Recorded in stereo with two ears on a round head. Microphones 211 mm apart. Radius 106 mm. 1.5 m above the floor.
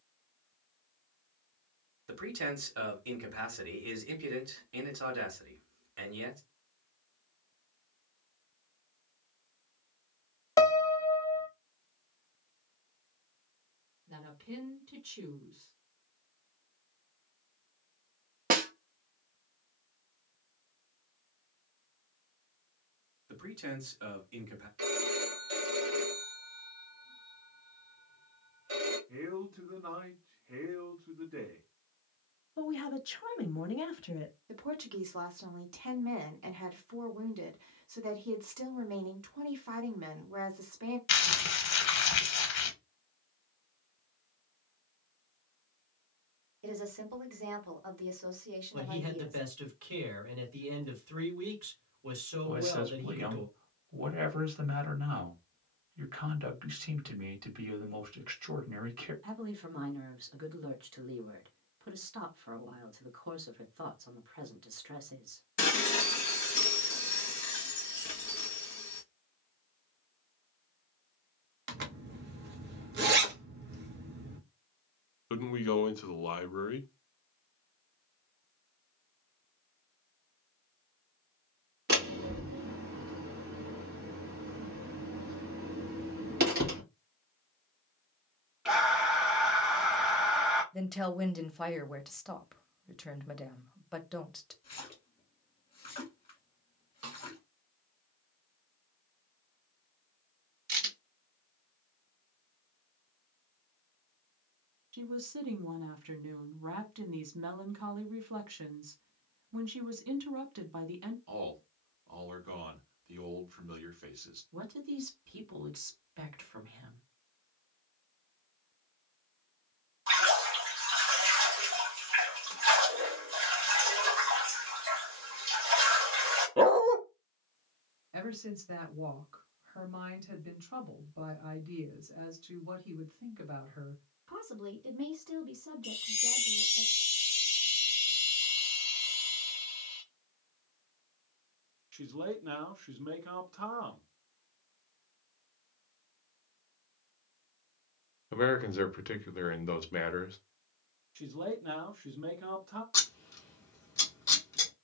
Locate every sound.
2.1 s a man speaking: 70° right (ahead or behind), 1.5 m
10.6 s a piano: 15° left (ahead or behind), 0.6 m
14.1 s a woman speaking: 50° right (ahead or behind), 1.4 m
18.5 s a snare drum: 35° right (ahead or behind), 0.6 m
23.3 s a man speaking: 65° right (ahead or behind), 1.9 m
24.8 s a phone ringing: 65° right (ahead or behind), 1.7 m
29.1 s a man speaking: 35° right (ahead or behind), 0.9 m
32.6 s a woman speaking: 55° left (ahead or behind), 0.7 m
34.5 s a woman speaking: 85° right, 1.3 m
41.1 s crumpling: 50° left (ahead or behind), 0.8 m
46.6 s a woman speaking: 75° right (ahead or behind), 1.4 m
48.7 s a man speaking: 65° right (ahead or behind), 1.8 m
52.5 s a man speaking: 85° right, 1.7 m
59.2 s a woman speaking: 55° right (ahead or behind), 1.1 m
65.6 s dishes clattering: 30° left (ahead or behind), 1.0 m
71.7 s a zipper: 45° right (ahead or behind), 0.8 m
75.3 s a man speaking: 70° left (ahead or behind), 0.5 m
81.9 s a door slam: 45° right (ahead or behind), 1.3 m
88.7 s breathing: 5° right (ahead or behind), 1.3 m
90.7 s a woman speaking: centre (ahead or behind), 0.7 m
94.6 s a splash: 25° left (ahead or behind), 1.5 m
97.0 s a snare drum: 70° right (ahead or behind), 1.2 m
100.7 s a crack: 40° right (ahead or behind), 1.9 m
104.9 s a woman speaking: 70° right (ahead or behind), 0.9 m
111.3 s a man speaking: 75° right (ahead or behind), 1.4 m
114.5 s a man speaking: 80° right, 1.4 m
120.1 s a splash: 60° right (ahead or behind), 1.9 m
126.6 s a dog barking: 25° right (ahead or behind), 0.9 m
128.1 s a woman speaking: 70° right (ahead or behind), 1.8 m
134.3 s a woman speaking: 70° right (ahead or behind), 1.3 m
135.8 s a chime: 30° left (ahead or behind), 0.7 m
141.9 s a man speaking: 65° right (ahead or behind), 0.8 m
148.3 s a man speaking: 40° left (ahead or behind), 0.7 m
151.2 s a man speaking: 55° right (ahead or behind), 1.0 m
152.9 s scissors: 15° left (ahead or behind), 1.0 m